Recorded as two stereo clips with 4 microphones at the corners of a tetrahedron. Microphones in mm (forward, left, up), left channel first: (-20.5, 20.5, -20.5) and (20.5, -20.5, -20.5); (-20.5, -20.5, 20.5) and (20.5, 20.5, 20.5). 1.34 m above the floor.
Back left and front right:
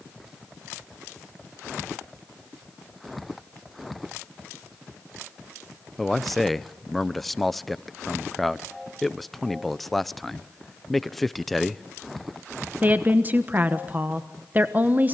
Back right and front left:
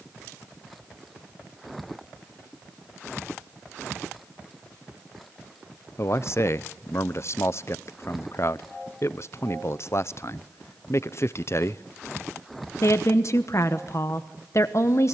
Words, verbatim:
"Oh, I say," murmured a small skeptic from the crowd. "It was twenty bullets last time. Make it fifty, Teddy." They had been too proud of Paul. Their only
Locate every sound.
6.0 s a man speaking: 140° right, 0.7 m
12.8 s a woman speaking: 105° right, 1.0 m